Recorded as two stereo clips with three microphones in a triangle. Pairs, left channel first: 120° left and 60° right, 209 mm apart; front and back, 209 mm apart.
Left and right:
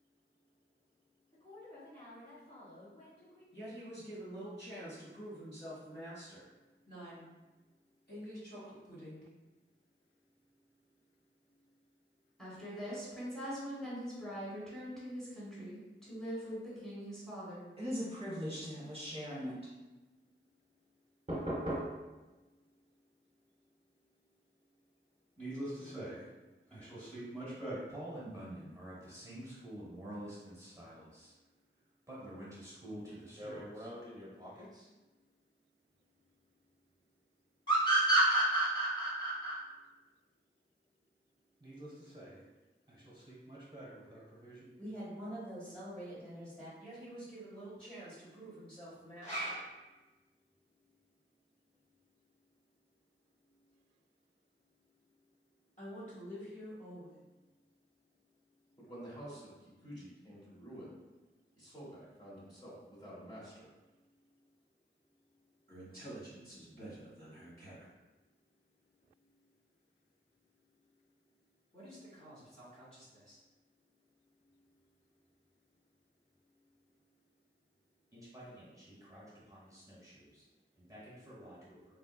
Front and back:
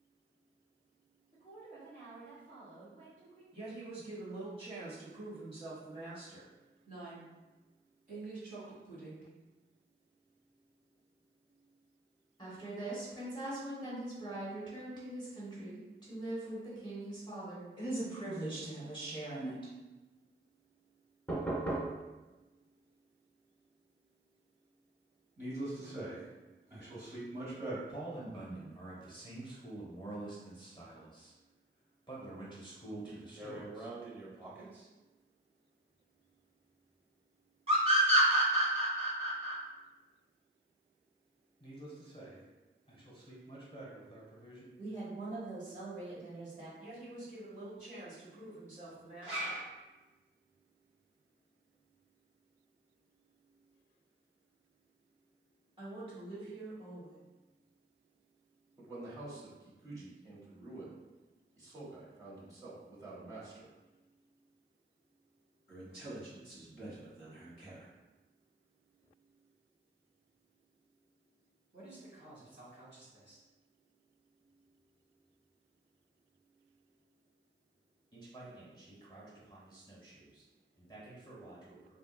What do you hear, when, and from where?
1.3 s a woman speaking: 155° left, 1.5 m
3.5 s a woman speaking: 120° left, 2.0 m
6.9 s a woman speaking: 145° left, 1.7 m
12.4 s a woman speaking: 35° left, 1.2 m
17.8 s a woman speaking: 40° right, 1.4 m
21.3 s knocking: 75° right, 1.1 m
25.4 s a man speaking: 155° right, 1.8 m
27.9 s a man speaking: 10° right, 1.0 m
33.0 s a man speaking: 105° right, 0.9 m
37.7 s a scream: 160° left, 1.0 m
41.6 s a man speaking: 25° right, 1.1 m
44.8 s a woman speaking: 155° right, 1.5 m
46.8 s a woman speaking: 170° left, 1.7 m
49.2 s a zipper: 105° left, 1.3 m
55.8 s a woman speaking: 135° left, 1.1 m
58.8 s a man speaking: 140° left, 1.0 m
65.7 s a man speaking: 155° left, 1.8 m
71.7 s a man speaking: 175° left, 1.7 m
78.1 s a man speaking: 20° right, 1.3 m